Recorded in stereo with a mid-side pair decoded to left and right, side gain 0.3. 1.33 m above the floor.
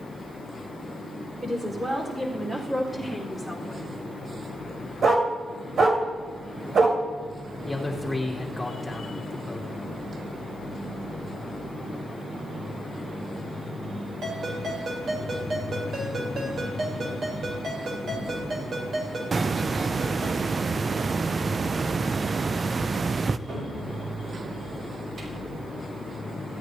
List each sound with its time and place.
1.4 s a woman speaking: 40° right, 4 m; by 3.9 s 20° right, 2.5 m
5.0 s a dog barking: 70° right, 2.5 m
7.6 s a man speaking: 20° left, 3 m
14.2 s a ringtone: 65° right, 4 m
19.3 s a hiss: 50° right, 0.5 m
23.5 s a cupboard door: 65° right, 6 m